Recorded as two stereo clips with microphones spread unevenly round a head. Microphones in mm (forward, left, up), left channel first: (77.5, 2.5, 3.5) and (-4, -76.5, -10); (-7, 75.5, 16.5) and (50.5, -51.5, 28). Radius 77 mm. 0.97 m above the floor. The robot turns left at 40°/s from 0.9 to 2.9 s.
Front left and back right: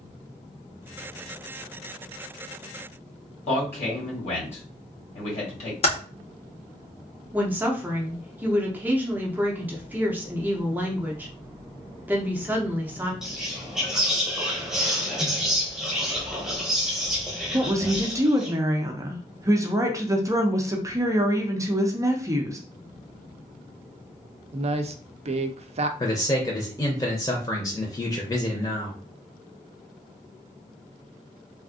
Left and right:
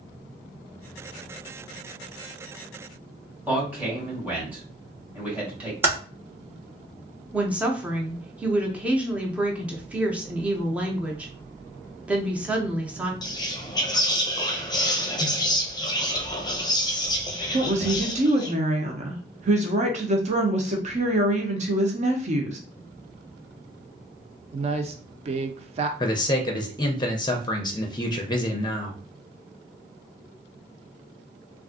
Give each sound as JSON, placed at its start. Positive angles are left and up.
{"t": 3.5, "sound": "a man speaking", "azimuth_deg": 15, "distance_m": 2.5}
{"t": 5.8, "sound": "typing on a keyboard", "azimuth_deg": 10, "distance_m": 1.5}
{"t": 7.3, "sound": "a woman speaking", "azimuth_deg": -145, "distance_m": 0.7}
{"t": 13.2, "sound": "whispering", "azimuth_deg": 150, "distance_m": 0.7}
{"t": 17.5, "sound": "a woman speaking", "azimuth_deg": -90, "distance_m": 0.6}
{"t": 24.5, "sound": "a woman speaking", "azimuth_deg": -115, "distance_m": 0.5}
{"t": 26.0, "sound": "a man speaking", "azimuth_deg": 100, "distance_m": 0.6}